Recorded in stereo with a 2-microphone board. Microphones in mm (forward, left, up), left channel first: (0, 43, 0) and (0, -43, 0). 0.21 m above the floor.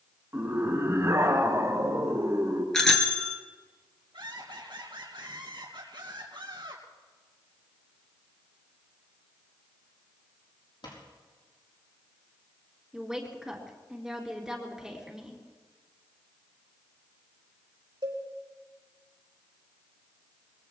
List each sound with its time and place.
0.3 s a scream: 25° right (ahead or behind), 1.8 m; by 2.6 s 40° right (ahead or behind), 2.5 m
2.7 s a bicycle bell: 10° left (ahead or behind), 2.5 m
4.1 s laughter: 70° right (ahead or behind), 3 m
10.8 s a pop: 60° left (ahead or behind), 6 m
12.9 s a woman speaking: 5° right (ahead or behind), 3 m
18.0 s a cowbell: 75° right (ahead or behind), 5.5 m